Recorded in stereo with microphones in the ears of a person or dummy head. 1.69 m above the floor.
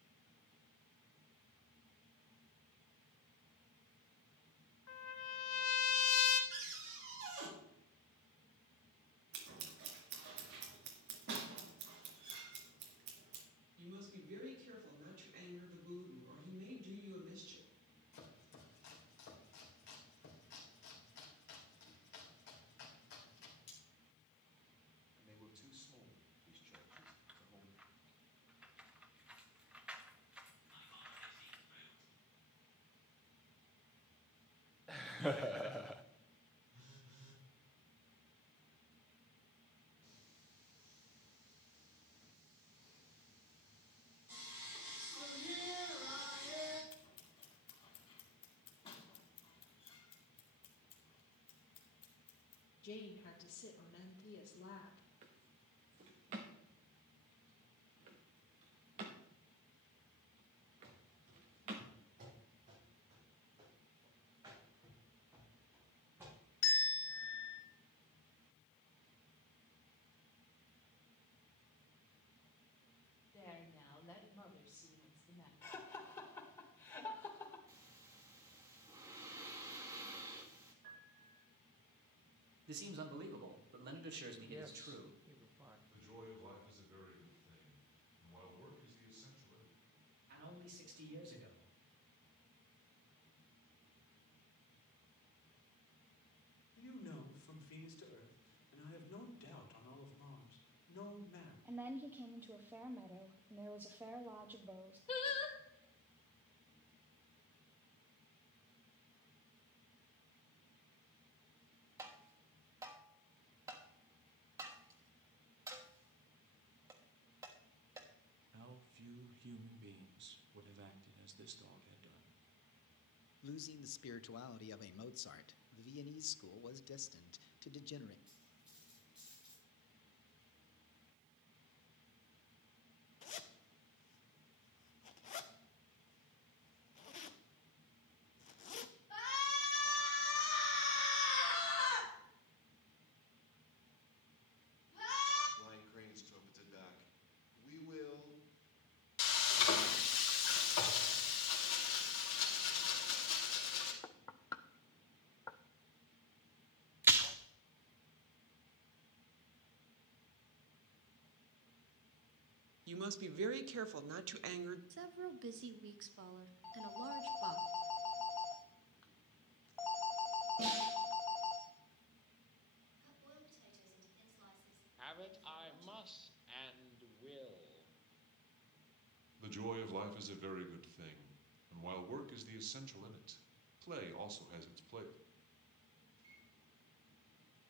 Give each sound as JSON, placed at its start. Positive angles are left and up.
{"t": 4.9, "sound": "a trumpet", "side_deg": 80, "distance_m": 1.7}
{"t": 6.5, "sound": "a cupboard door", "side_deg": -70, "distance_m": 2.5}
{"t": 9.3, "sound": "scissors", "side_deg": -60, "distance_m": 2.0}
{"t": 13.8, "sound": "a woman speaking", "side_deg": -55, "distance_m": 5.0}
{"t": 18.1, "sound": "chopping", "side_deg": 60, "distance_m": 3.5}
{"t": 23.7, "sound": "cutlery clinking", "side_deg": 30, "distance_m": 3.0}
{"t": 25.2, "sound": "a man speaking", "side_deg": 0, "distance_m": 3.0}
{"t": 26.7, "sound": "keys jangling", "side_deg": -5, "distance_m": 1.1}
{"t": 30.7, "sound": "whispering", "side_deg": 10, "distance_m": 7.0}
{"t": 34.9, "sound": "laughter", "side_deg": 0, "distance_m": 0.7}
{"t": 36.7, "sound": "a phone buzzing", "side_deg": -35, "distance_m": 6.5}
{"t": 40.0, "sound": "singing", "side_deg": -10, "distance_m": 4.5}
{"t": 46.9, "sound": "scissors", "side_deg": 25, "distance_m": 2.5}
{"t": 52.8, "sound": "a woman speaking", "side_deg": 55, "distance_m": 2.0}
{"t": 55.2, "sound": "a drawer", "side_deg": -30, "distance_m": 1.1}
{"t": 60.8, "sound": "running footsteps", "side_deg": -55, "distance_m": 3.0}
{"t": 66.6, "sound": "a bell", "side_deg": 70, "distance_m": 4.0}
{"t": 73.3, "sound": "a woman speaking", "side_deg": 15, "distance_m": 2.5}
{"t": 75.6, "sound": "laughter", "side_deg": 25, "distance_m": 1.9}
{"t": 77.7, "sound": "breathing", "side_deg": -20, "distance_m": 1.6}
{"t": 80.8, "sound": "a piano", "side_deg": -55, "distance_m": 3.5}
{"t": 82.7, "sound": "a man speaking", "side_deg": -50, "distance_m": 1.7}
{"t": 84.4, "sound": "a woman speaking", "side_deg": -15, "distance_m": 1.4}
{"t": 85.9, "sound": "a man speaking", "side_deg": -5, "distance_m": 7.5}
{"t": 90.3, "sound": "a man speaking", "side_deg": -55, "distance_m": 4.0}
{"t": 96.8, "sound": "a man speaking", "side_deg": 75, "distance_m": 3.5}
{"t": 101.7, "sound": "a woman speaking", "side_deg": -10, "distance_m": 0.8}
{"t": 105.1, "sound": "singing", "side_deg": 30, "distance_m": 1.6}
{"t": 112.0, "sound": "tapping", "side_deg": -20, "distance_m": 1.4}
{"t": 118.5, "sound": "a man speaking", "side_deg": -55, "distance_m": 1.2}
{"t": 123.4, "sound": "a man speaking", "side_deg": 75, "distance_m": 0.6}
{"t": 128.3, "sound": "a dropped coin", "side_deg": -5, "distance_m": 4.5}
{"t": 133.2, "sound": "a zipper", "side_deg": 40, "distance_m": 0.7}
{"t": 139.1, "sound": "a shout", "side_deg": 35, "distance_m": 5.0}
{"t": 145.6, "sound": "a man speaking", "side_deg": 80, "distance_m": 2.5}
{"t": 149.2, "sound": "frying", "side_deg": 65, "distance_m": 3.0}
{"t": 154.0, "sound": "knocking", "side_deg": 15, "distance_m": 0.6}
{"t": 157.0, "sound": "a splash", "side_deg": -15, "distance_m": 0.9}
{"t": 162.9, "sound": "a woman speaking", "side_deg": -75, "distance_m": 0.7}
{"t": 164.9, "sound": "a woman speaking", "side_deg": -65, "distance_m": 1.0}
{"t": 166.6, "sound": "a phone ringing", "side_deg": 10, "distance_m": 0.6}
{"t": 170.6, "sound": "a snare drum", "side_deg": -45, "distance_m": 5.0}
{"t": 173.0, "sound": "a woman speaking", "side_deg": -80, "distance_m": 6.5}
{"t": 175.0, "sound": "a man speaking", "side_deg": -5, "distance_m": 1.0}
{"t": 179.4, "sound": "a man speaking", "side_deg": -50, "distance_m": 1.1}
{"t": 186.2, "sound": "a microwave", "side_deg": -85, "distance_m": 7.0}